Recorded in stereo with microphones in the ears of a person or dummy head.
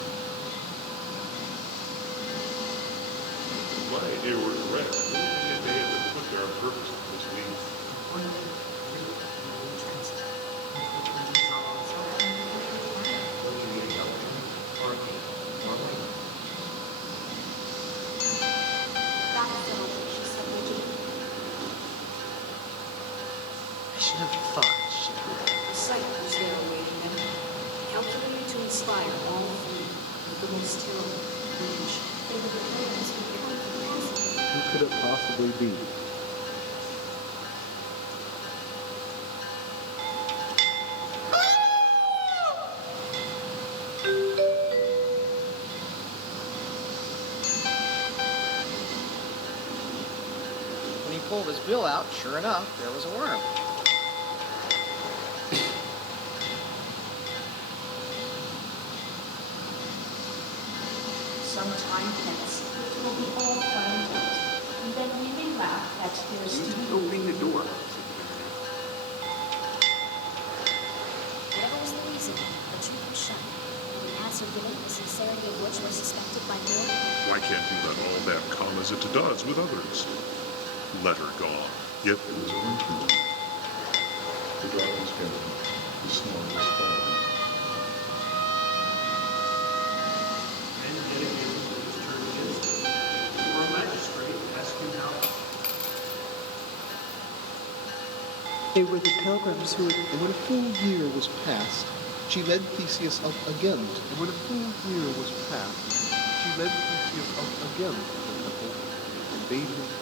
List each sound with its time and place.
3.8 s a man speaking: 45° right (ahead or behind), 4.5 m
7.9 s a man speaking: 65° right (ahead or behind), 9 m
13.4 s a man speaking: 70° right (ahead or behind), 7 m
19.3 s a woman speaking: 85° right, 3.5 m
23.9 s a man speaking: 5° right (ahead or behind), 1.5 m
25.7 s a woman speaking: 55° right (ahead or behind), 6 m
32.3 s a woman speaking: 50° right (ahead or behind), 6 m
34.5 s a man speaking: 70° left (ahead or behind), 1.3 m
41.3 s a scream: 60° right (ahead or behind), 2.5 m
44.0 s a doorbell: 80° right, 2.5 m
51.0 s a man speaking: 5° right (ahead or behind), 1.1 m
55.5 s a snare drum: 55° right (ahead or behind), 5.5 m
61.4 s a woman speaking: 30° right (ahead or behind), 7.5 m
66.5 s a man speaking: 55° left (ahead or behind), 3.5 m
71.5 s a woman speaking: 70° left (ahead or behind), 3 m
77.2 s a man speaking: 65° left (ahead or behind), 1.0 m
82.3 s a man speaking: 50° right (ahead or behind), 4 m
86.5 s a trumpet: 70° right (ahead or behind), 3 m
90.8 s a man speaking: 80° right, 9.5 m
95.2 s a dropped coin: 5° left (ahead or behind), 1.4 m
98.8 s a woman speaking: 50° left (ahead or behind), 2.5 m
100.1 s a man speaking: 40° right (ahead or behind), 1.6 m
104.1 s a man speaking: 10° left (ahead or behind), 1.2 m